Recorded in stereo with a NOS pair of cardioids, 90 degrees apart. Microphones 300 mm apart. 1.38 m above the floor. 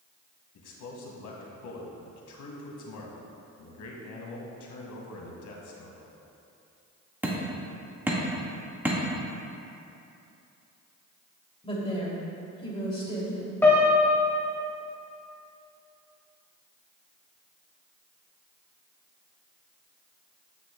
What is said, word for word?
Explosive electric bullet, true to its mark, the great animal turned over in the Death Star. But there, he rose stiffly.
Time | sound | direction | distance
0.6 | a man speaking | 70° left | 1.8 m
7.2 | hammering | 5° right | 1.5 m
11.6 | a woman speaking | 15° left | 2.5 m
13.6 | a piano | 5° left | 2 m